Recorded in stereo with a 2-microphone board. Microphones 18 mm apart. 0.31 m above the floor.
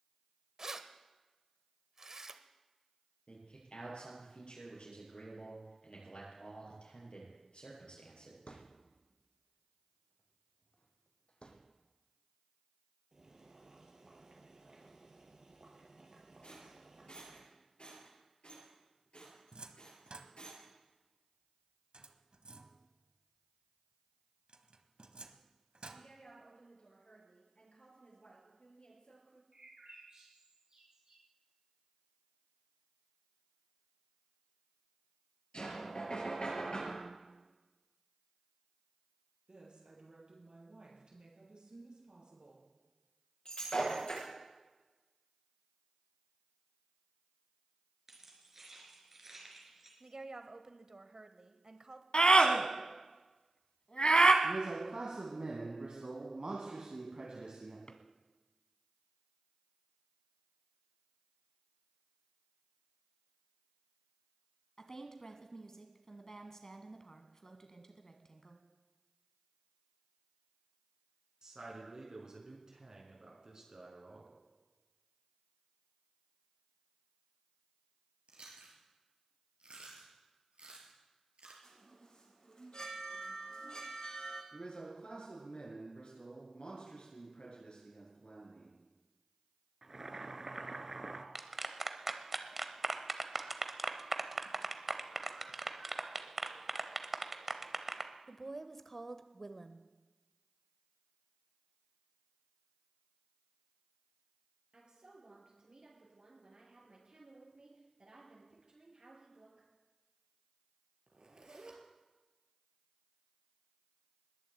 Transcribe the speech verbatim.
They pick out some feature which is agreeable and neglect all attendant circumstances. Geryon opened the door hurriedly and called to his wife, with whom he had so cruel. This I directed my wife to make up as soon as possible. Negeryov opened the door hurriedly and called. It is a class of men in Bristol monstrously prejudiced against. A faint breath of music from the bandstand in the park floated into the rectangle. Decidedly, there was a new tang about this dialogue. There is a class of men in Bristol monstrously prejudiced against Blenheim. The boy was called Willem. I've so longed to meet up with one when I had my candle with me that I've been picturing how he'd look.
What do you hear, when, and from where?
0.6 s keys jangling: 25° right (ahead or behind), 0.9 m
3.3 s a man speaking: 70° left (ahead or behind), 7 m
8.5 s a thud: 75° left (ahead or behind), 2 m
13.1 s boiling: 35° right (ahead or behind), 3.5 m
16.4 s a rattle: 75° left (ahead or behind), 7.5 m
19.5 s a cupboard door: 60° right (ahead or behind), 1.1 m
25.9 s a woman speaking: 70° left (ahead or behind), 7 m
29.5 s a bird: 55° right (ahead or behind), 5.5 m
35.5 s knocking: 55° left (ahead or behind), 6 m
39.5 s a woman speaking: 55° right (ahead or behind), 8 m
43.5 s breaking glass: 60° left (ahead or behind), 9 m
48.1 s keys jangling: 20° right (ahead or behind), 4 m
50.0 s a woman speaking: 35° right (ahead or behind), 1.2 m
52.1 s a scream: 65° left (ahead or behind), 2.0 m
54.4 s a man speaking: 55° right (ahead or behind), 3 m
57.9 s a drawer: 70° left (ahead or behind), 1.2 m
64.8 s a woman speaking: 30° left (ahead or behind), 2 m
71.4 s a man speaking: 35° right (ahead or behind), 4.5 m
78.3 s chewing: 80° right, 4 m
81.6 s a chime: 55° left (ahead or behind), 7 m
84.5 s a man speaking: 65° left (ahead or behind), 6 m
89.8 s boiling: 25° right (ahead or behind), 1.4 m
91.3 s a clap: 5° right (ahead or behind), 1.0 m
98.3 s a woman speaking: 20° left (ahead or behind), 0.9 m
104.7 s a woman speaking: 50° right (ahead or behind), 7 m
111.1 s a zipper: 50° right (ahead or behind), 3 m